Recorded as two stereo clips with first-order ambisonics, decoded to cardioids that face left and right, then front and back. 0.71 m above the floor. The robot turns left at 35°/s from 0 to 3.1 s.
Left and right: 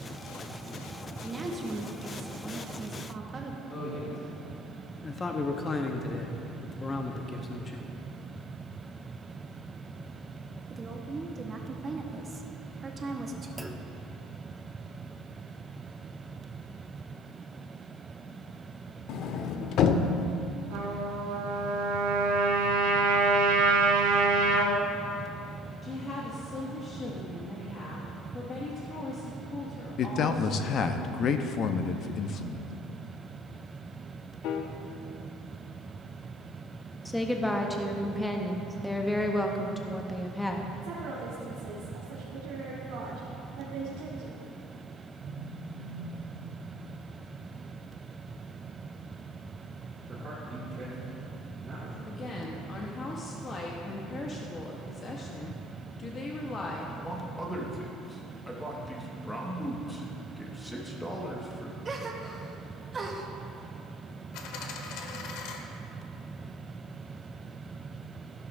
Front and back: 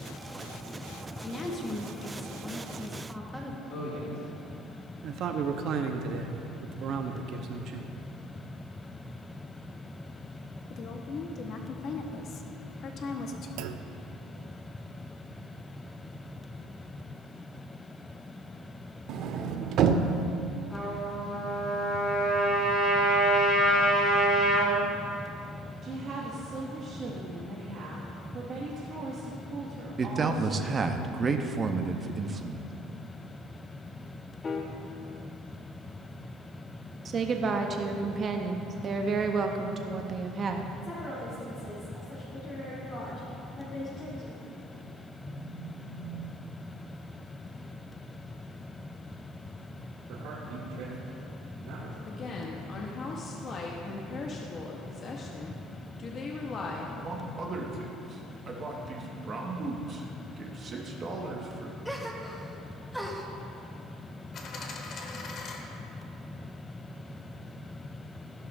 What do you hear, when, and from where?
1.2 s a woman speaking: 25° right, 0.9 m; by 3.6 s 95° right, 0.9 m
3.7 s a man speaking: 20° left, 1.9 m
5.0 s a man speaking: 155° left, 0.6 m
10.7 s a woman speaking: 30° right, 0.8 m
13.6 s a clunk: straight behind, 0.5 m
19.1 s a sliding door: 135° left, 0.5 m
20.7 s a trumpet: 75° right, 2.5 m
25.8 s a woman speaking: 140° left, 1.3 m
30.0 s a man speaking: 120° left, 0.6 m
34.4 s a piano: 70° left, 0.8 m
37.0 s a woman speaking: 170° left, 0.5 m
40.8 s a woman speaking: 70° right, 2.5 m
45.2 s a phone buzzing: 75° right, 3 m
50.1 s a man speaking: 155° right, 1.9 m
52.1 s a woman speaking: 40° left, 0.7 m
57.0 s a man speaking: 170° left, 1.0 m
61.9 s a gasp: 95° right, 0.8 m
64.3 s a dropped coin: 60° left, 1.1 m